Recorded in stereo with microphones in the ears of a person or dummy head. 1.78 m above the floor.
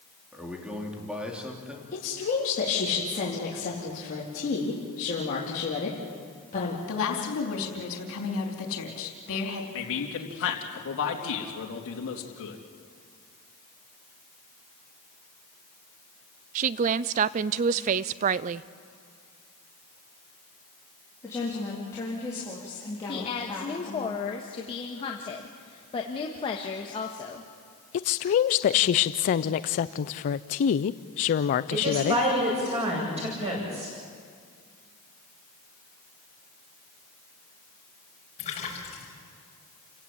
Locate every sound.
0.3 s a man speaking: 5° right (ahead or behind), 3.5 m
1.9 s a woman speaking: 40° left (ahead or behind), 4 m
6.9 s a woman speaking: 75° left (ahead or behind), 4.5 m
9.7 s a man speaking: 70° left (ahead or behind), 3.5 m
16.6 s a woman speaking: 45° right (ahead or behind), 0.6 m
21.2 s a woman speaking: 15° left (ahead or behind), 3.5 m
23.1 s a woman speaking: 30° left (ahead or behind), 1.7 m
27.9 s a woman speaking: 40° left (ahead or behind), 0.6 m
31.7 s a woman speaking: 30° right (ahead or behind), 7.5 m
38.4 s a splash: 35° left (ahead or behind), 7 m